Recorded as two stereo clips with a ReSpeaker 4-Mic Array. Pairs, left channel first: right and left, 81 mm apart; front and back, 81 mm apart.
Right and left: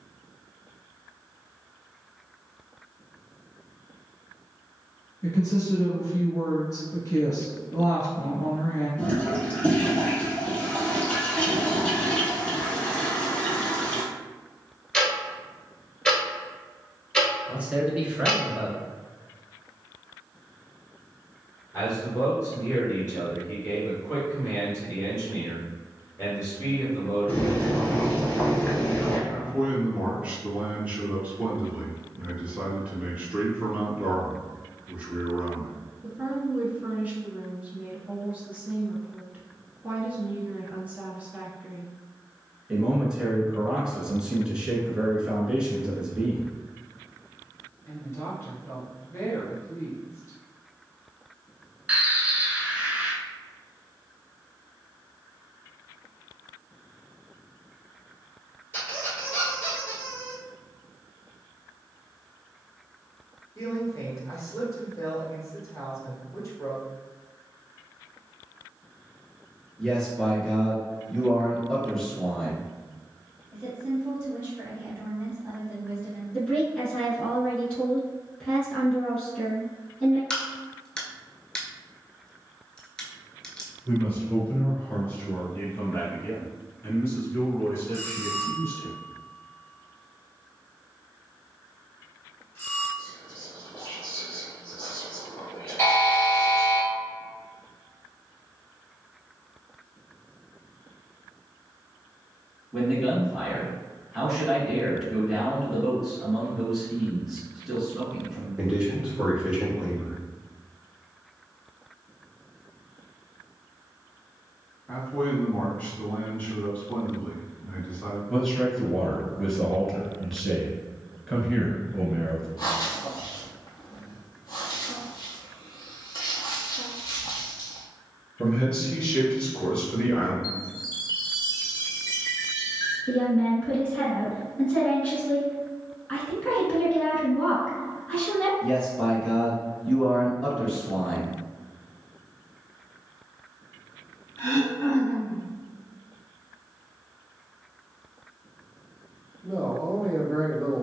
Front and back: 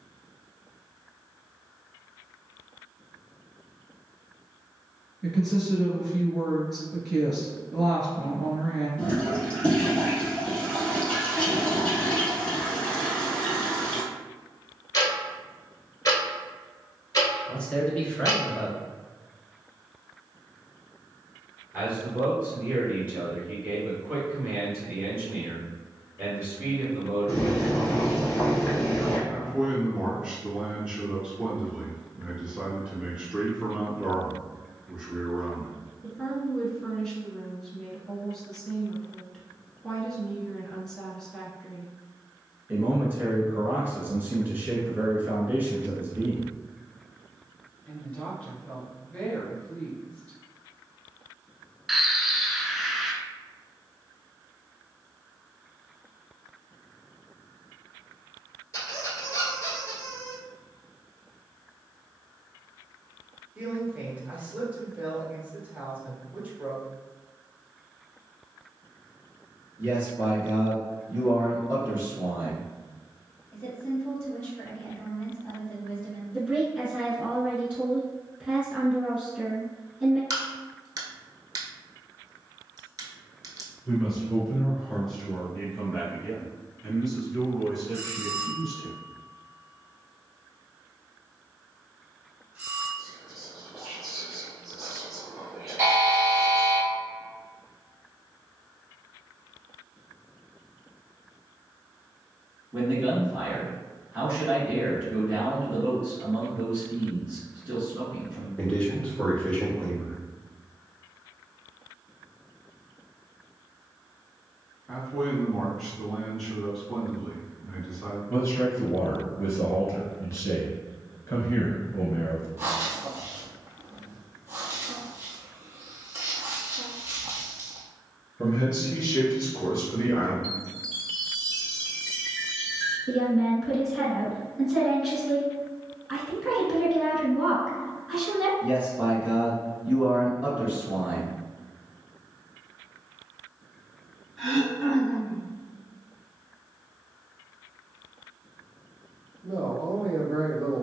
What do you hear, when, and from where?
5.2 s a woman speaking: 90° right, 1.7 m
9.0 s a toilet flushing: 50° right, 1.1 m
14.9 s ticking: 15° right, 1.0 m
17.5 s a man speaking: 50° left, 1.1 m
21.7 s a man speaking: 125° right, 1.7 m
27.3 s boiling: 35° right, 1.7 m
29.3 s a man speaking: 125° left, 1.6 m
36.0 s a woman speaking: 75° left, 1.1 m
42.7 s a man speaking: 155° left, 1.1 m
47.9 s a woman speaking: 60° right, 1.8 m
51.9 s a bird: 100° left, 0.6 m
58.7 s a squeak: 40° right, 1.2 m
63.5 s a man speaking: 115° right, 1.6 m
69.8 s a man speaking: 170° right, 1.3 m
73.5 s a woman speaking: 55° left, 1.4 m
76.3 s a woman speaking: 135° right, 1.1 m
80.3 s a crack: 165° right, 0.7 m
83.8 s a man speaking: 80° right, 1.9 m
85.5 s a man speaking: 85° right, 1.8 m
87.9 s a bell: 115° right, 1.9 m
93.0 s whispering: 100° right, 1.8 m
95.8 s a buzzer: 135° right, 1.6 m
102.7 s a man speaking: 170° left, 1.5 m
108.6 s a man speaking: 45° left, 1.4 m
114.9 s a man speaking: 85° right, 1.3 m
118.3 s a man speaking: 5° right, 1.2 m
122.6 s breathing: 120° right, 1.0 m
128.4 s a man speaking: 30° right, 1.4 m
130.4 s a chime: 70° right, 1.3 m
133.1 s a woman speaking: 95° right, 1.2 m
138.6 s a man speaking: 145° right, 1.4 m
144.4 s throat clearing: 90° right, 1.2 m
149.4 s a man speaking: 170° right, 1.6 m